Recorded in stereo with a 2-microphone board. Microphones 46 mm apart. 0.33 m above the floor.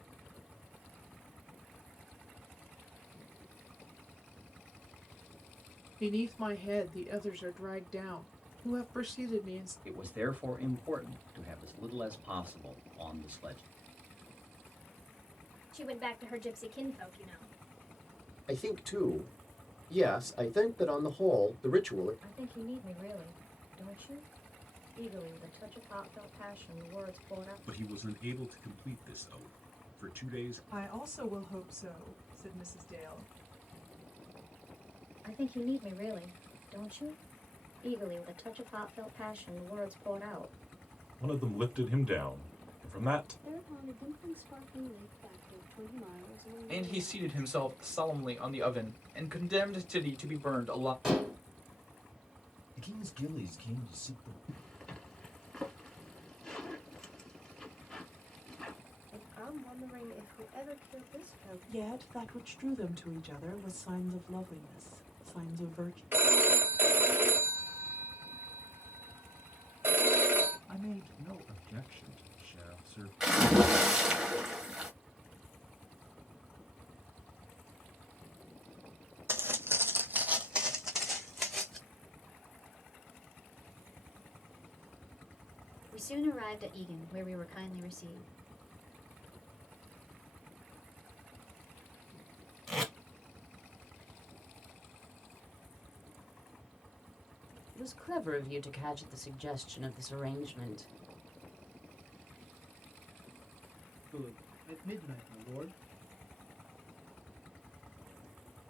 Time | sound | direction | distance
6.0 | a woman speaking | 5° right (ahead or behind) | 0.9 m
9.8 | a man speaking | 30° right (ahead or behind) | 1.0 m
15.7 | a woman speaking | 5° right (ahead or behind) | 0.8 m
18.5 | a man speaking | 5° left (ahead or behind) | 1.0 m
22.2 | a woman speaking | 35° right (ahead or behind) | 1.2 m
27.7 | a man speaking | 45° right (ahead or behind) | 1.9 m
30.7 | a woman speaking | 15° right (ahead or behind) | 1.8 m
35.2 | a woman speaking | 25° right (ahead or behind) | 1.0 m
41.2 | a man speaking | 25° right (ahead or behind) | 1.0 m
43.4 | a woman speaking | 45° right (ahead or behind) | 1.5 m
46.7 | a man speaking | 15° right (ahead or behind) | 1.3 m
51.0 | dishes clattering | 10° right (ahead or behind) | 1.4 m
52.8 | a man speaking | 15° left (ahead or behind) | 1.7 m
54.5 | a zipper | 10° left (ahead or behind) | 1.1 m
59.1 | a woman speaking | 30° right (ahead or behind) | 1.2 m
61.7 | a woman speaking | 10° right (ahead or behind) | 1.1 m
66.1 | a phone ringing | 45° right (ahead or behind) | 0.9 m
70.7 | a man speaking | 15° right (ahead or behind) | 1.9 m
73.2 | a splash | 15° right (ahead or behind) | 0.9 m
79.3 | footsteps | 55° right (ahead or behind) | 0.6 m
85.9 | a woman speaking | 5° left (ahead or behind) | 0.9 m
92.7 | tape being pulled | 5° left (ahead or behind) | 1.1 m
97.8 | a woman speaking | centre (ahead or behind) | 0.8 m
104.1 | a man speaking | 45° right (ahead or behind) | 1.7 m